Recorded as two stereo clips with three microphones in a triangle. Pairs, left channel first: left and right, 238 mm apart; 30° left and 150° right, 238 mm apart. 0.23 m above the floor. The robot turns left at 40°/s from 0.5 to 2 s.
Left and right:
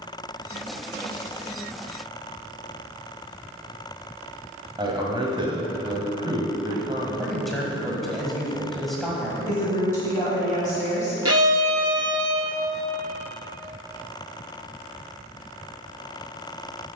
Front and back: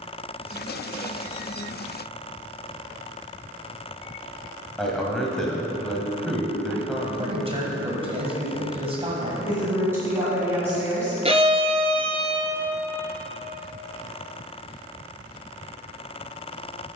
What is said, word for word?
I, I wanted to the poop, the cum. Okay, turn the poop to, as you to, to the stop part. Is the room suite already upstairs?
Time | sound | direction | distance
4.8 | a man speaking | 55° right | 1.1 m
7.2 | a man speaking | straight behind | 1.7 m
9.5 | a woman speaking | 135° left | 2 m
11.2 | a violin | 80° right | 0.8 m